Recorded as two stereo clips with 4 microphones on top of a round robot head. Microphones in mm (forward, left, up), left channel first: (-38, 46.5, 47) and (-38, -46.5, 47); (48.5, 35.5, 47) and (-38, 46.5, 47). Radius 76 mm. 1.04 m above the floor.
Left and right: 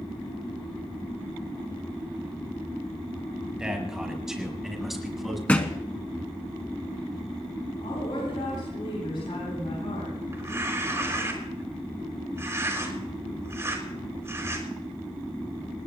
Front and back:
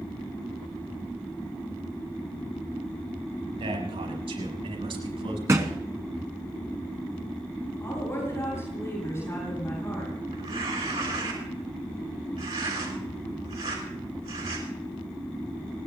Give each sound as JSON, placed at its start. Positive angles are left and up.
{"t": 3.6, "sound": "a man speaking", "azimuth_deg": -170, "distance_m": 5.5}
{"t": 5.5, "sound": "a thud", "azimuth_deg": 150, "distance_m": 1.0}
{"t": 7.8, "sound": "a woman speaking", "azimuth_deg": 50, "distance_m": 9.0}
{"t": 10.3, "sound": "tearing paper", "azimuth_deg": -150, "distance_m": 4.5}